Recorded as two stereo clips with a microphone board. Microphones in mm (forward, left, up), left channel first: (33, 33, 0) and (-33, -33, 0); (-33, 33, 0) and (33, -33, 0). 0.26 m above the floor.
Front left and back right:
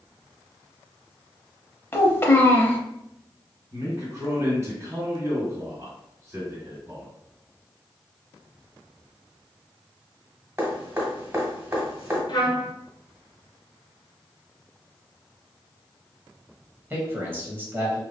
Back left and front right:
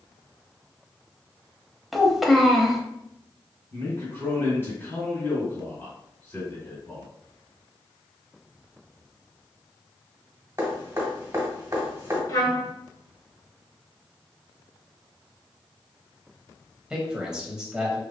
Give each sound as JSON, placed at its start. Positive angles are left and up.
{"t": 1.9, "sound": "a child speaking", "azimuth_deg": 45, "distance_m": 0.6}
{"t": 3.7, "sound": "a man speaking", "azimuth_deg": -175, "distance_m": 1.8}
{"t": 10.6, "sound": "dripping", "azimuth_deg": -80, "distance_m": 1.5}
{"t": 12.3, "sound": "a trumpet", "azimuth_deg": 85, "distance_m": 0.8}
{"t": 16.9, "sound": "a man speaking", "azimuth_deg": -110, "distance_m": 0.9}